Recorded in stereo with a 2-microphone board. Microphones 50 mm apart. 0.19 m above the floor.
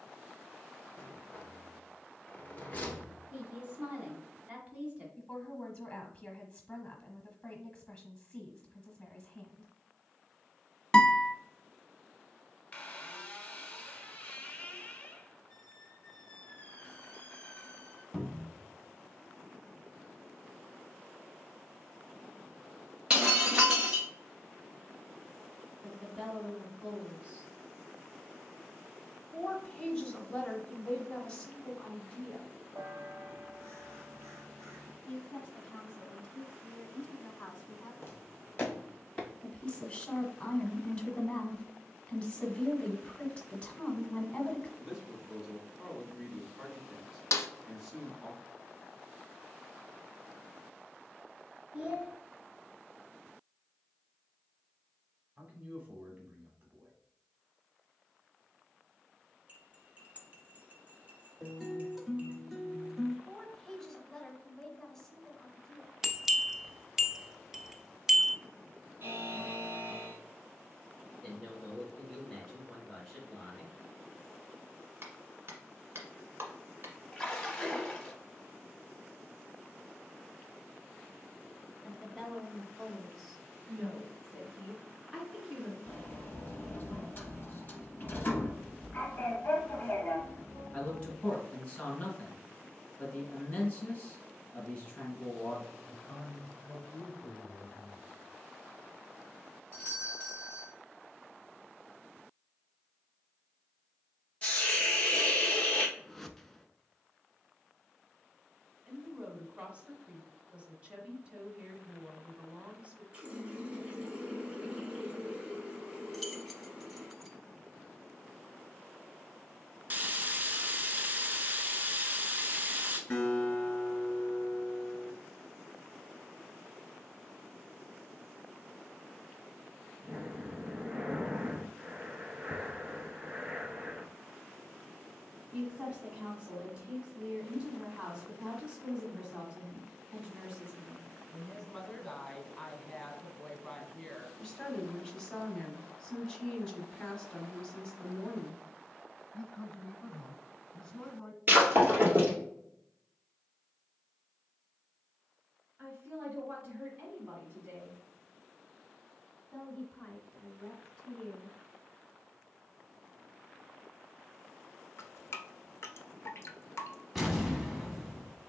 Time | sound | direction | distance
1.0 | a rattle | 35° left (ahead or behind) | 1.0 m
3.3 | a woman speaking | 25° right (ahead or behind) | 1.8 m
5.2 | a woman speaking | 20° left (ahead or behind) | 1.1 m
10.9 | a guitar | 20° left (ahead or behind) | 0.5 m
12.7 | a squeak | 30° left (ahead or behind) | 0.8 m
18.1 | a cupboard door | 5° left (ahead or behind) | 1.0 m
23.1 | breaking glass | 20° right (ahead or behind) | 1.2 m
25.8 | a woman speaking | 20° right (ahead or behind) | 1.4 m
29.3 | a woman speaking | 25° left (ahead or behind) | 1.3 m
32.8 | a bell | 65° right (ahead or behind) | 1.6 m
35.1 | a woman speaking | 35° left (ahead or behind) | 1.3 m
38.0 | footsteps | 45° left (ahead or behind) | 1.7 m
39.4 | a woman speaking | 25° left (ahead or behind) | 1.2 m
44.8 | a man speaking | 5° right (ahead or behind) | 1.9 m
47.3 | a snare drum | 70° left (ahead or behind) | 0.7 m
51.7 | a child speaking | 25° right (ahead or behind) | 0.8 m
55.4 | a man speaking | 25° right (ahead or behind) | 1.4 m
59.5 | cutlery clinking | 25° right (ahead or behind) | 1.2 m
61.4 | a guitar | centre (ahead or behind) | 1.1 m
63.3 | a woman speaking | 10° left (ahead or behind) | 1.2 m
66.0 | a bell | 10° right (ahead or behind) | 0.5 m
69.0 | a buzzer | 45° right (ahead or behind) | 2.5 m
71.2 | a man speaking | 10° left (ahead or behind) | 2.5 m
75.0 | a clap | 50° right (ahead or behind) | 1.7 m
77.1 | a splash | 15° left (ahead or behind) | 1.2 m
81.8 | a woman speaking | centre (ahead or behind) | 1.3 m
83.7 | a woman speaking | 5° right (ahead or behind) | 2 m
85.9 | a sliding door | 40° left (ahead or behind) | 1.3 m
90.7 | a man speaking | 30° left (ahead or behind) | 2 m
95.9 | a man speaking | 20° left (ahead or behind) | 1.5 m
99.7 | a doorbell | 20° left (ahead or behind) | 1.9 m
104.4 | a hiss | 30° left (ahead or behind) | 1.1 m
106.0 | a whoosh | 10° left (ahead or behind) | 0.5 m
108.9 | a woman speaking | 25° right (ahead or behind) | 1.1 m
113.1 | a running tap | 20° right (ahead or behind) | 1.2 m
116.1 | keys jangling | 5° left (ahead or behind) | 0.8 m
119.9 | frying | 35° right (ahead or behind) | 0.6 m
123.1 | a guitar | 40° left (ahead or behind) | 1.9 m
130.0 | breathing | 20° right (ahead or behind) | 0.5 m
135.5 | a woman speaking | 20° right (ahead or behind) | 1.6 m
141.3 | a woman speaking | 10° left (ahead or behind) | 1.6 m
144.4 | a woman speaking | 15° left (ahead or behind) | 1.2 m
149.3 | a man speaking | 15° left (ahead or behind) | 1.4 m
151.5 | breaking glass | 35° right (ahead or behind) | 2.5 m
155.8 | a woman speaking | 30° right (ahead or behind) | 1.5 m
159.5 | a woman speaking | 20° left (ahead or behind) | 1.0 m
165.0 | dripping | 60° left (ahead or behind) | 0.7 m
167.2 | an explosion | centre (ahead or behind) | 1.2 m